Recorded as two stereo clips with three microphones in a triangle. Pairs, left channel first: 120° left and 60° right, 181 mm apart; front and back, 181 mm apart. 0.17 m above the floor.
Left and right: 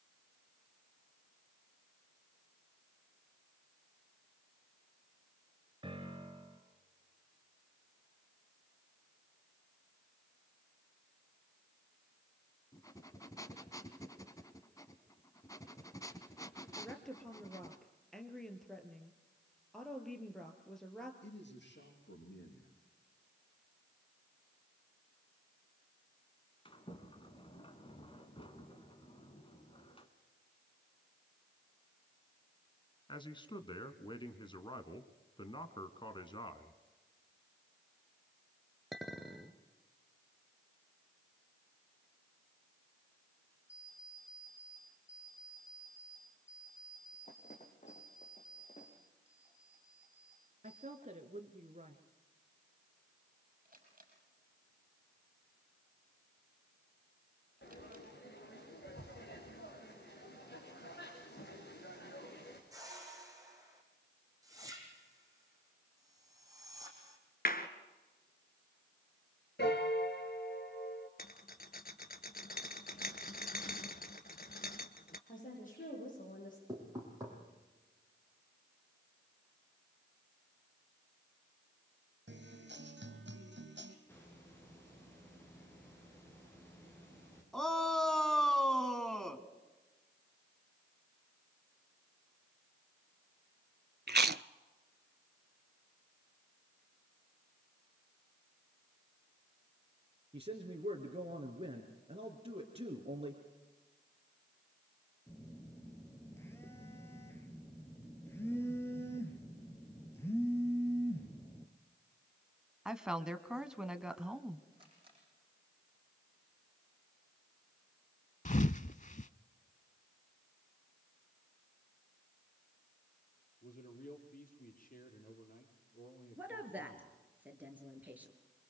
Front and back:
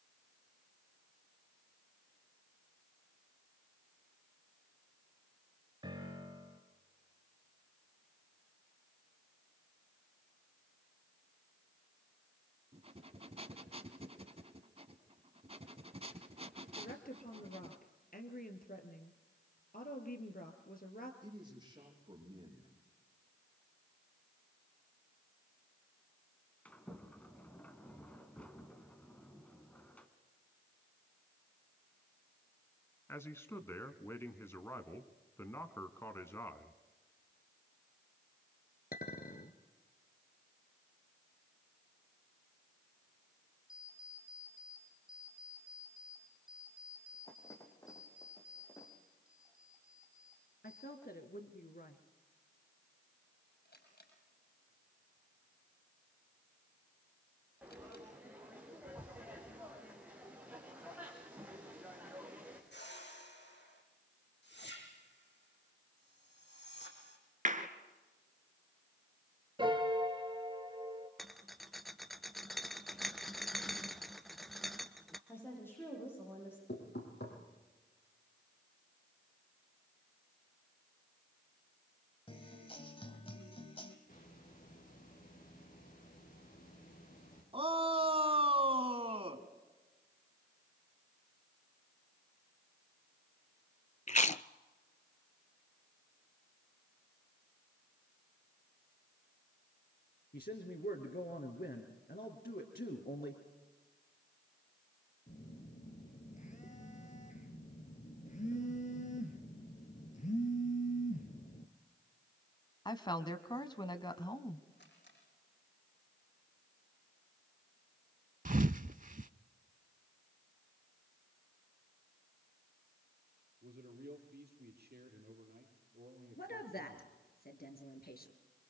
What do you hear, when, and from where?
5.8 s a piano: 120° right, 3 m
12.7 s breathing: 175° left, 1.3 m
16.8 s a woman speaking: 35° left, 3.5 m
21.2 s a man speaking: 115° left, 7.5 m
26.6 s a sliding door: 80° left, 2 m
33.1 s a man speaking: 70° left, 1.7 m
38.9 s a clink: 30° left, 2 m
43.7 s an alarm clock: 70° left, 4 m
50.6 s a woman speaking: 20° right, 2 m
53.6 s a camera shutter: 20° right, 6.5 m
57.6 s frying: 100° left, 6 m
62.7 s a whoosh: 10° left, 4 m
67.5 s a clap: 140° left, 2 m
69.6 s a piano: 115° left, 1.8 m
71.2 s a rattle: 90° left, 1.2 m
75.3 s a woman speaking: 80° left, 9 m
76.7 s knocking: 10° left, 5.5 m
82.3 s a guitar: 60° right, 3 m
84.1 s a hiss: 45° left, 7.5 m
87.5 s a shout: 155° right, 1.9 m
94.1 s chewing: 45° right, 0.5 m
100.3 s a man speaking: 10° right, 3 m
105.3 s a phone buzzing: 45° left, 2.5 m
112.8 s a woman speaking: 20° left, 1.2 m
114.7 s a camera shutter: straight ahead, 7.5 m
118.5 s a thud: 155° left, 0.6 m
123.6 s a man speaking: 155° left, 5 m
126.4 s a woman speaking: 20° left, 3.5 m